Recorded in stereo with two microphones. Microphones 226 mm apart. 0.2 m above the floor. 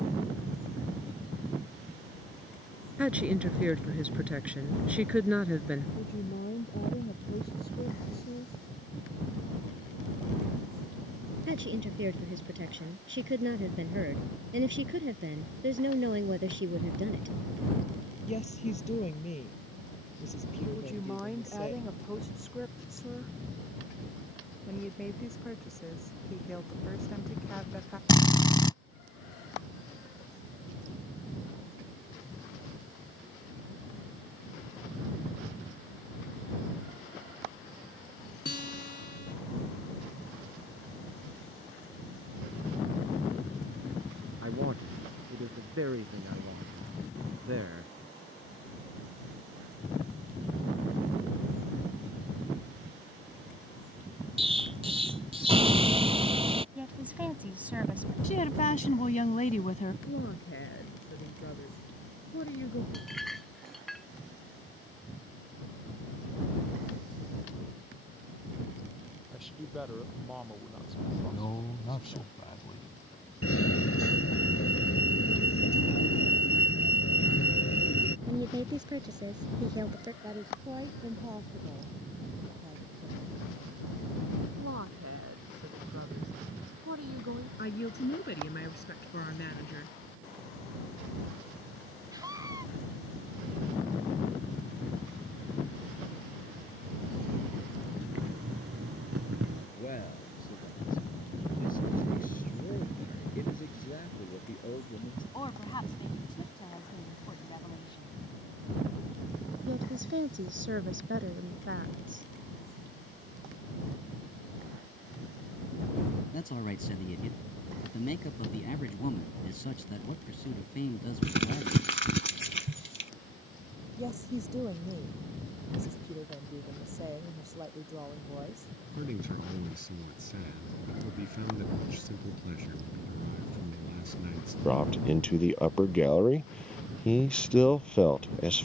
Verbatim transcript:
Had she interfered for his protection, she could not have been. Would you mind adding a postscript, Smith? Had she interfered for his protection, she could not have been heard, and if she could have been, there's no knowing whether she would have done it. Yes, he's doing me. Missus Peter Would you mind adding a postscript, sir? When he had made these purchases, he hailed the first empty cab that happened. I want it. It is the very thing I want. There. Yet his fancy service. She had a fashionable young lady with her. Blockhead, said each other. What are you going to... I should do better if Mama were not so trustful. No, not so badly. When he made these purchases, he hailed the first. That is quite impossible. Blockhead, said his brothers. What are you going... I yield to nobody in my respect for our manager. Well, said the husband, this is extraordinary. It is exactly what the old woman's... Or perhaps Baby Tic-Tac has made important revelation. Yet his fancies serve us better than the facts. That's all right, said the idiot. But the makeup of the average woman is such that what pursuit of fame does with gladness. Yes, he's doing me, Missus Peter Van Degen was saying in her slightly drawling voice. Partings are always somewhat sad, but it will be found that much simple pleasure will be derived from the last night's... Dropped into the upper gallery, he still felt as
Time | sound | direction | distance
3.0 | a woman speaking | 5° right (ahead or behind) | ?
6.0 | a woman speaking | 45° left (ahead or behind) | ?
11.5 | a woman speaking | 55° right (ahead or behind) | ?
18.3 | a woman speaking | 30° left (ahead or behind) | ?
20.7 | a woman speaking | centre (ahead or behind) | ?
24.7 | a woman speaking | centre (ahead or behind) | ?
28.1 | a drill | 20° left (ahead or behind) | ?
38.5 | a guitar | 45° left (ahead or behind) | ?
44.4 | a man speaking | 70° right (ahead or behind) | ?
54.4 | an explosion | 25° right (ahead or behind) | ?
56.8 | a woman speaking | 5° right (ahead or behind) | ?
58.2 | a woman speaking | 30° left (ahead or behind) | ?
60.0 | a woman speaking | 60° left (ahead or behind) | ?
62.9 | a clink | centre (ahead or behind) | ?
69.3 | a man speaking | centre (ahead or behind) | ?
71.3 | a man speaking | 20° left (ahead or behind) | ?
73.4 | a fire alarm | 65° left (ahead or behind) | ?
78.3 | a woman speaking | 15° right (ahead or behind) | ?
80.2 | a woman speaking | 15° right (ahead or behind) | ?
84.6 | a woman speaking | 80° right | ?
87.6 | a woman speaking | 45° left (ahead or behind) | ?
92.1 | a scream | 15° right (ahead or behind) | ?
98.0 | boiling | 70° right (ahead or behind) | ?
99.8 | a man speaking | 35° left (ahead or behind) | ?
105.3 | a woman speaking | 20° left (ahead or behind) | ?
109.7 | a woman speaking | 50° right (ahead or behind) | ?
116.3 | a man speaking | 35° left (ahead or behind) | ?
121.2 | crumpling | 55° right (ahead or behind) | ?
124.0 | a woman speaking | 15° right (ahead or behind) | ?
128.9 | a man speaking | 45° right (ahead or behind) | ?
134.7 | a man speaking | 5° left (ahead or behind) | ?